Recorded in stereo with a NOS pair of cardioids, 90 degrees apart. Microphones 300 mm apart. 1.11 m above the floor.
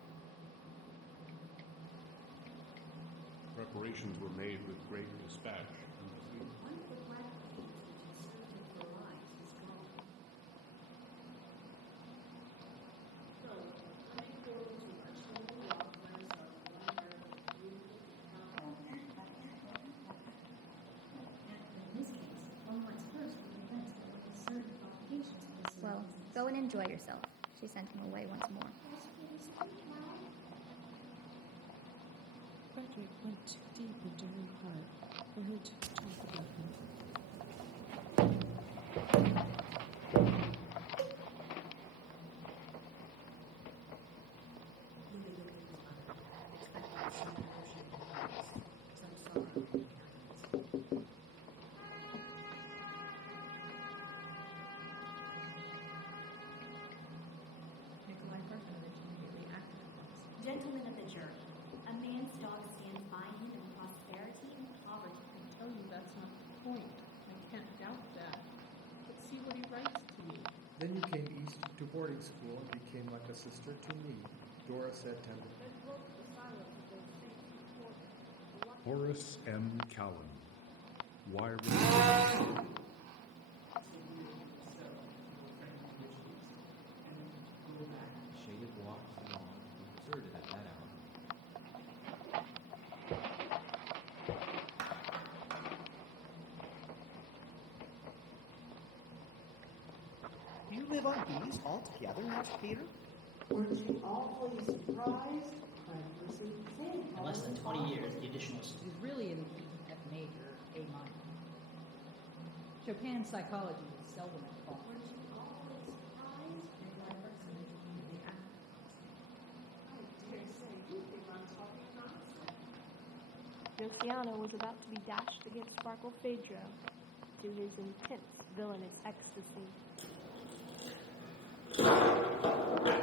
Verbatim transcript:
Preparations were made with great dispatch. One of the platforms which is serving for light is gone. So, coming forward to our children walk runs on the wonder of the beautiful in this case, one wants first with events that were certain complications of this. Well, go and enjoy yourself. She sent him away once more. Frederick went too deep into her heart for her to talk about him. Louis looked at his mother, expecting to see her shaking hands, some sorrow in her countenance. Nikolai Parthenovich immediately acted at once. Gentlemen of the jury, a man's dog stands by him in prosperity and poverty. I tell you that's not the point. I can't doubt that. But see what he writes to me. Then you came east to boarding school and became like a sister to me, Dora said tenderly. Horace M. Callan. Why shaded walks along deserted at that hour. You live on bees altogether, asked Peter. Weren't you awfully surprised? In less than twenty years, the additional is really an F major, A minor. Chopin's psychology is seldom at fault. Weren't you always surprised? Nikolai Parthenovich immediately acted. I dare say you think I'm talking nonsense. Josiana was about to be dashed against Sparkle Phaedro to his intense villainous ecstasy.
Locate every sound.
3.4 s a man speaking: 40° left, 1.0 m; by 6.5 s 40° right, 1.5 m
6.6 s a woman speaking: 45° right, 2 m
13.4 s a woman speaking: 35° right, 4.5 m
18.6 s a squeak: 10° left, 5.5 m
21.7 s a woman speaking: 50° right, 1.9 m
25.8 s a woman speaking: 30° right, 0.5 m
28.8 s a woman speaking: 50° right, 2.5 m
32.8 s a woman speaking: 20° right, 0.6 m
35.8 s tapping: 55° right, 0.6 m
41.0 s a cowbell: 45° right, 0.8 m
45.1 s a woman speaking: 40° right, 2 m
51.8 s a trumpet: 10° left, 5.5 m
58.1 s a woman speaking: 35° right, 1.4 m
60.4 s a woman speaking: 40° left, 1.8 m
65.3 s a woman speaking: 35° left, 1.1 m
70.8 s a man speaking: 30° right, 1.1 m
75.6 s a woman speaking: 5° right, 1.0 m
78.8 s a man speaking: 45° left, 0.7 m
81.6 s a drill: 65° right, 1.8 m
83.8 s a woman speaking: 65° right, 3 m
88.3 s a man speaking: straight ahead, 1.2 m
94.8 s knocking: 70° right, 1.8 m
100.7 s a man speaking: 25° left, 0.5 m
103.5 s a woman speaking: 15° left, 4 m
107.2 s a man speaking: 5° right, 3 m
108.8 s a woman speaking: 5° left, 0.9 m
114.8 s a woman speaking: 35° right, 2.5 m
116.8 s a woman speaking: 40° left, 2.5 m
119.9 s a woman speaking: 10° left, 2.5 m
123.8 s a woman speaking: 5° left, 0.6 m
130.0 s a dropped coin: 20° left, 3 m